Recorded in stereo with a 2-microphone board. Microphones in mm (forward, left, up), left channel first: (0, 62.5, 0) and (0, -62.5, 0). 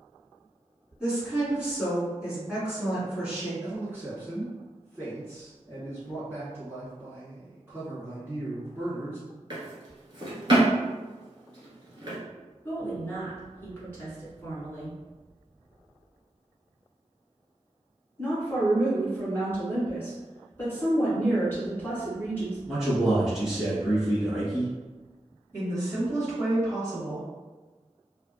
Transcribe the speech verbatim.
This kind of soap is excellent for shape. Ethel Exception faints and is brought back to life by a clever idea of Bernard's. Surely not, he protested formally. Not far removed from Mount Olympus, but somewhat nearer to the placid regions. Much obliged, he said briefly to Ike. In the simplest way possible.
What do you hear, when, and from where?
1.0 s a woman speaking: 10° right (ahead or behind), 1.5 m
3.6 s a man speaking: 15° right (ahead or behind), 1.6 m
9.5 s a drawer: 40° right (ahead or behind), 0.9 m
12.7 s a woman speaking: 20° left (ahead or behind), 1.2 m
18.2 s a woman speaking: 20° left (ahead or behind), 1.4 m
22.7 s a man speaking: 5° right (ahead or behind), 1.5 m
25.5 s a woman speaking: 30° right (ahead or behind), 2.0 m